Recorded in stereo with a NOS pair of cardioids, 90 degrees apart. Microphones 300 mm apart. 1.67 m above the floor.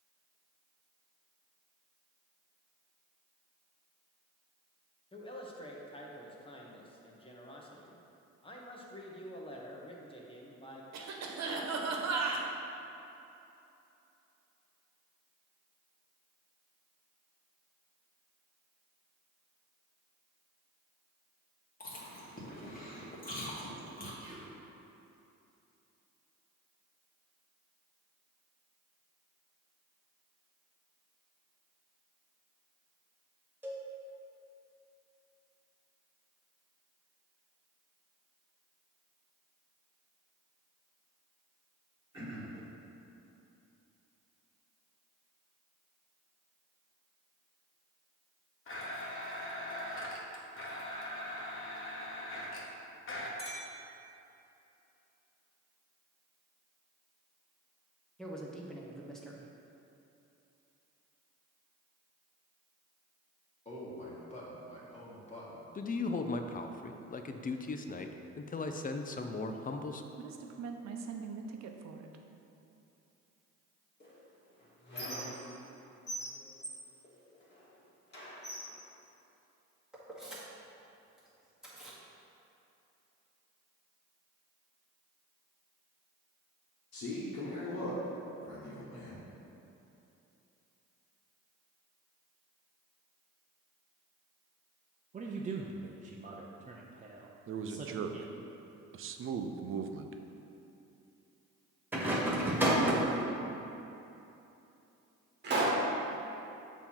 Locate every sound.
5.1 s a man speaking: 20° left, 1.1 m
10.9 s a cough: 65° right, 1.2 m
21.8 s chewing: 30° left, 1.6 m
24.2 s whispering: 15° right, 1.8 m
33.6 s a cowbell: 5° right, 1.2 m
42.1 s throat clearing: 15° right, 2 m
48.7 s a blender: 45° left, 1.2 m
53.4 s a clink: 35° left, 1.9 m
58.2 s a man speaking: straight ahead, 1.1 m
63.6 s a man speaking: 25° left, 1.9 m
65.8 s a man speaking: 30° left, 0.5 m
70.2 s a woman speaking: 65° right, 0.8 m
74.0 s a squeak: 40° left, 1.7 m
79.9 s keys jangling: straight ahead, 1.8 m
86.9 s a man speaking: 65° left, 1.3 m
95.1 s a man speaking: 25° right, 0.6 m
97.5 s a man speaking: 45° right, 0.5 m
101.9 s a rattle: 5° right, 1.1 m
105.4 s a pop: 35° right, 1.4 m